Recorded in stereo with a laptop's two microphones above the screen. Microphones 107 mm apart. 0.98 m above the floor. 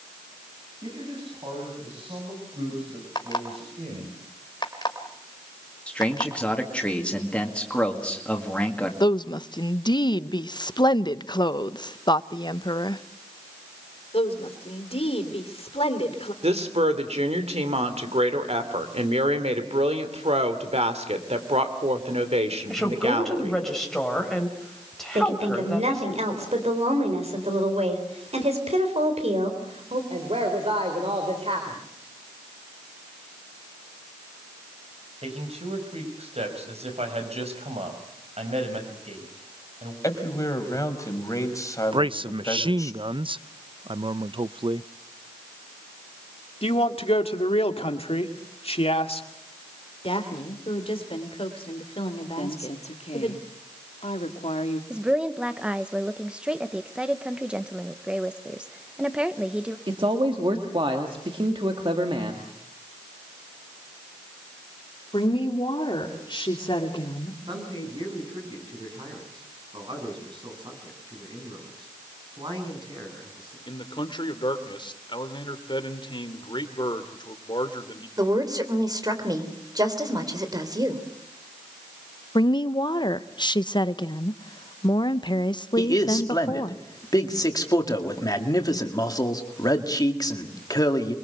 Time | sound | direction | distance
0.8 | a man speaking | 50° right (ahead or behind) | 8.5 m
3.1 | an alarm clock | 40° left (ahead or behind) | 3 m
5.9 | a man speaking | 10° left (ahead or behind) | 2 m
9.0 | a woman speaking | 45° left (ahead or behind) | 0.7 m
14.1 | a woman speaking | 65° left (ahead or behind) | 3 m
16.4 | a woman speaking | 75° right (ahead or behind) | 2.5 m
22.7 | a woman speaking | 5° left (ahead or behind) | 4.5 m
25.1 | a woman speaking | 80° right | 4 m
30.1 | a woman speaking | 65° right (ahead or behind) | 4.5 m
35.2 | a man speaking | 75° right (ahead or behind) | 5 m
40.0 | a man speaking | 30° left (ahead or behind) | 4.5 m
41.9 | a man speaking | 50° right (ahead or behind) | 0.5 m
46.6 | a man speaking | 65° left (ahead or behind) | 2.0 m
50.0 | a woman speaking | 60° left (ahead or behind) | 2.5 m
52.4 | a woman speaking | 85° left | 1.7 m
54.9 | a woman speaking | 10° right (ahead or behind) | 0.8 m
59.9 | a man speaking | 50° right (ahead or behind) | 1.7 m
65.1 | a woman speaking | 45° left (ahead or behind) | 3 m
67.5 | a man speaking | 45° right (ahead or behind) | 10 m
73.7 | a man speaking | 45° left (ahead or behind) | 2.5 m
78.2 | a woman speaking | 40° right (ahead or behind) | 3.5 m
82.3 | a woman speaking | 45° left (ahead or behind) | 0.6 m
85.8 | a man speaking | 35° left (ahead or behind) | 1.8 m